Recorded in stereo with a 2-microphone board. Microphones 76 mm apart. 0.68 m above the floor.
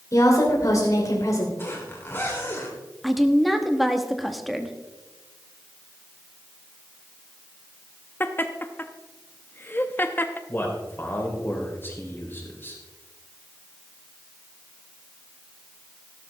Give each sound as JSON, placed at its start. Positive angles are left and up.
{"t": 0.1, "sound": "a woman speaking", "side_deg": 45, "distance_m": 3.0}
{"t": 1.6, "sound": "a zipper", "side_deg": 30, "distance_m": 3.0}
{"t": 3.0, "sound": "a woman speaking", "side_deg": 0, "distance_m": 1.1}
{"t": 8.2, "sound": "laughter", "side_deg": 25, "distance_m": 0.6}
{"t": 10.5, "sound": "a man speaking", "side_deg": 30, "distance_m": 3.5}